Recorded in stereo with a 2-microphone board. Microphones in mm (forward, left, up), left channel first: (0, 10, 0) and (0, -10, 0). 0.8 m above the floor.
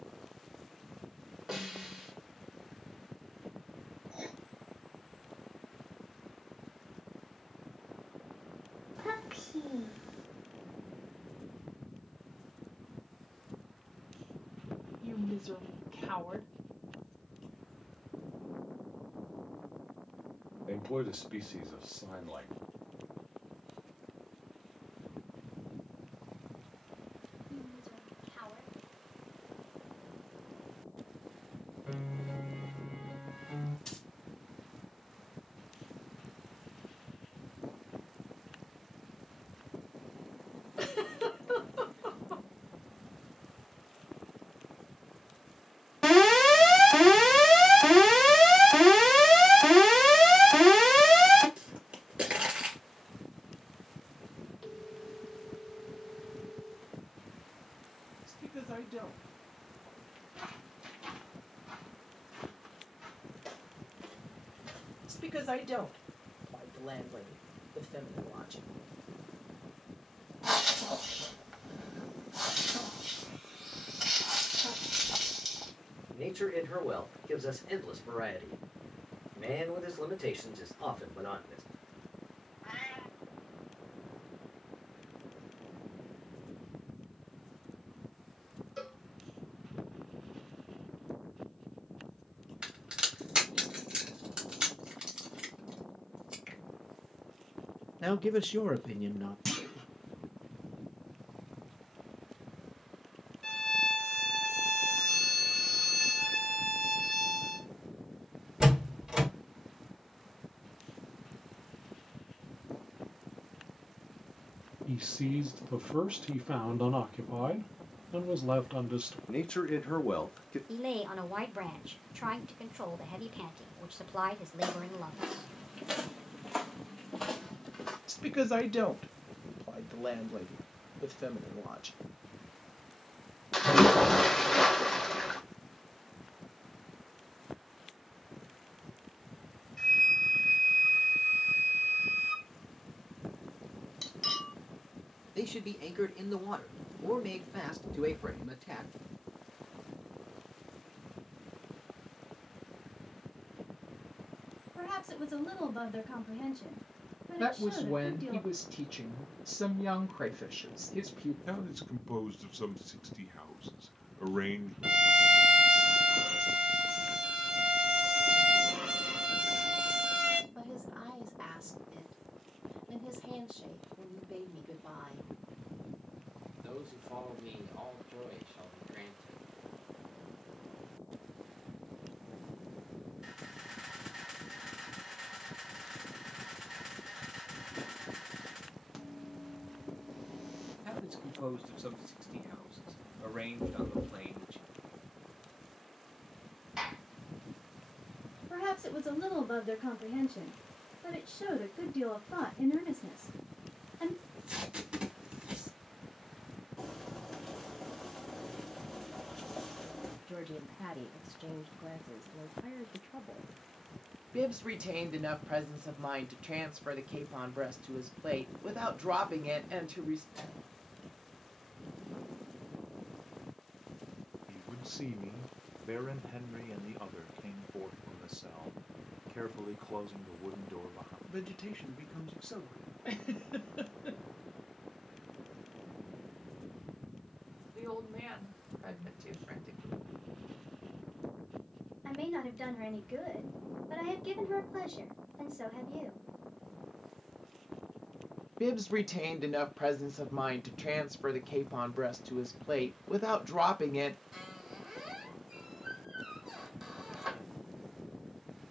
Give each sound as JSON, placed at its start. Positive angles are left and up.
{"t": 1.5, "sound": "a snare drum", "side_deg": -30, "distance_m": 1.9}
{"t": 4.1, "sound": "writing", "side_deg": -45, "distance_m": 0.6}
{"t": 8.9, "sound": "a child speaking", "side_deg": -15, "distance_m": 1.1}
{"t": 15.0, "sound": "a woman speaking", "side_deg": -15, "distance_m": 0.9}
{"t": 20.7, "sound": "a man speaking", "side_deg": -50, "distance_m": 1.3}
{"t": 27.5, "sound": "a woman speaking", "side_deg": -35, "distance_m": 2.0}
{"t": 31.9, "sound": "a piano", "side_deg": -45, "distance_m": 1.9}
{"t": 33.9, "sound": "a dropped coin", "side_deg": 30, "distance_m": 1.0}
{"t": 40.8, "sound": "a giggle", "side_deg": 15, "distance_m": 1.4}
{"t": 46.0, "sound": "an alarm", "side_deg": 15, "distance_m": 1.6}
{"t": 51.6, "sound": "a pop", "side_deg": -65, "distance_m": 1.4}
{"t": 54.6, "sound": "a phone ringing", "side_deg": -10, "distance_m": 1.5}
{"t": 58.3, "sound": "a woman speaking", "side_deg": -15, "distance_m": 1.3}
{"t": 60.1, "sound": "footsteps", "side_deg": -50, "distance_m": 1.1}
{"t": 63.5, "sound": "footsteps", "side_deg": 5, "distance_m": 0.9}
{"t": 65.1, "sound": "a woman speaking", "side_deg": -25, "distance_m": 1.6}
{"t": 70.4, "sound": "breathing", "side_deg": -15, "distance_m": 1.2}
{"t": 76.2, "sound": "a man speaking", "side_deg": -30, "distance_m": 1.9}
{"t": 82.6, "sound": "a cat meowing", "side_deg": 45, "distance_m": 0.7}
{"t": 88.8, "sound": "a cowbell", "side_deg": 0, "distance_m": 1.1}
{"t": 92.6, "sound": "a crack", "side_deg": -55, "distance_m": 1.7}
{"t": 96.5, "sound": "a finger snap", "side_deg": -5, "distance_m": 1.2}
{"t": 98.0, "sound": "a man speaking", "side_deg": -5, "distance_m": 0.6}
{"t": 99.5, "sound": "a clunk", "side_deg": 10, "distance_m": 0.7}
{"t": 103.4, "sound": "a violin", "side_deg": 15, "distance_m": 0.7}
{"t": 108.6, "sound": "a door slam", "side_deg": -40, "distance_m": 1.9}
{"t": 114.9, "sound": "a man speaking", "side_deg": -60, "distance_m": 0.7}
{"t": 119.3, "sound": "a man speaking", "side_deg": 55, "distance_m": 0.6}
{"t": 120.7, "sound": "a woman speaking", "side_deg": -40, "distance_m": 0.8}
{"t": 124.6, "sound": "footsteps", "side_deg": -45, "distance_m": 1.2}
{"t": 128.1, "sound": "a woman speaking", "side_deg": -15, "distance_m": 0.8}
{"t": 133.5, "sound": "a splash", "side_deg": 15, "distance_m": 0.9}
{"t": 139.8, "sound": "a flute", "side_deg": 35, "distance_m": 1.5}
{"t": 144.0, "sound": "cutlery clinking", "side_deg": 0, "distance_m": 0.7}
{"t": 145.3, "sound": "a man speaking", "side_deg": -5, "distance_m": 0.9}
{"t": 147.8, "sound": "knocking", "side_deg": -35, "distance_m": 2.0}
{"t": 154.8, "sound": "a woman speaking", "side_deg": 5, "distance_m": 1.0}
{"t": 157.4, "sound": "a woman speaking", "side_deg": -5, "distance_m": 1.0}
{"t": 161.5, "sound": "a man speaking", "side_deg": 0, "distance_m": 0.5}
{"t": 164.8, "sound": "a violin", "side_deg": -65, "distance_m": 0.6}
{"t": 170.5, "sound": "a woman speaking", "side_deg": -25, "distance_m": 1.9}
{"t": 176.6, "sound": "a man speaking", "side_deg": -70, "distance_m": 1.4}
{"t": 183.2, "sound": "a camera shutter", "side_deg": -25, "distance_m": 1.6}
{"t": 188.9, "sound": "a microwave", "side_deg": -10, "distance_m": 0.9}
{"t": 190.8, "sound": "a man speaking", "side_deg": -50, "distance_m": 0.8}
{"t": 193.6, "sound": "knocking", "side_deg": -75, "distance_m": 1.1}
{"t": 196.8, "sound": "a gunshot", "side_deg": -25, "distance_m": 1.5}
{"t": 198.5, "sound": "a woman speaking", "side_deg": 50, "distance_m": 1.1}
{"t": 204.2, "sound": "tape being pulled", "side_deg": -65, "distance_m": 1.2}
{"t": 206.8, "sound": "boiling", "side_deg": 5, "distance_m": 1.4}
{"t": 210.3, "sound": "a woman speaking", "side_deg": -10, "distance_m": 0.5}
{"t": 214.3, "sound": "a woman speaking", "side_deg": -70, "distance_m": 0.8}
{"t": 220.3, "sound": "a microwave", "side_deg": -20, "distance_m": 1.3}
{"t": 224.5, "sound": "a man speaking", "side_deg": -20, "distance_m": 0.6}
{"t": 225.8, "sound": "a man speaking", "side_deg": -35, "distance_m": 0.6}
{"t": 231.3, "sound": "a man speaking", "side_deg": 30, "distance_m": 1.0}
{"t": 233.1, "sound": "a giggle", "side_deg": 75, "distance_m": 0.5}
{"t": 237.7, "sound": "a woman speaking", "side_deg": -40, "distance_m": 2.0}
{"t": 242.1, "sound": "a woman speaking", "side_deg": -30, "distance_m": 2.0}
{"t": 248.6, "sound": "a woman speaking", "side_deg": -5, "distance_m": 0.5}
{"t": 254.3, "sound": "a squeak", "side_deg": -25, "distance_m": 1.9}